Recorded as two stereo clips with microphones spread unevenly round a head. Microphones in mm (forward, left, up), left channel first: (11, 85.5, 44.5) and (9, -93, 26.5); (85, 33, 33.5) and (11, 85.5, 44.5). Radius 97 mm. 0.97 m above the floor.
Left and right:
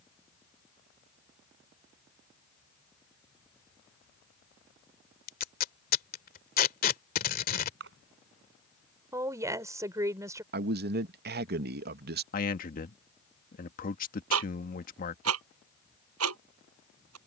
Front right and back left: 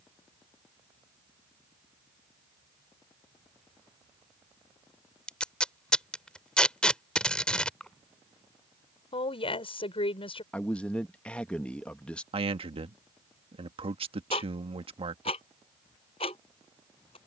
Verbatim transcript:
Oh, yes, agreed Mister I was in an agony of dis- I entered it and approached the tomb which marked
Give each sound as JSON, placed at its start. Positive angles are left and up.
{"t": 5.3, "sound": "tape being pulled", "azimuth_deg": 45}
{"t": 7.8, "sound": "a splash", "azimuth_deg": -120}
{"t": 9.1, "sound": "a woman speaking", "azimuth_deg": -15}
{"t": 10.5, "sound": "a man speaking", "azimuth_deg": -110}
{"t": 12.3, "sound": "a man speaking", "azimuth_deg": 135}
{"t": 14.3, "sound": "ticking", "azimuth_deg": -90}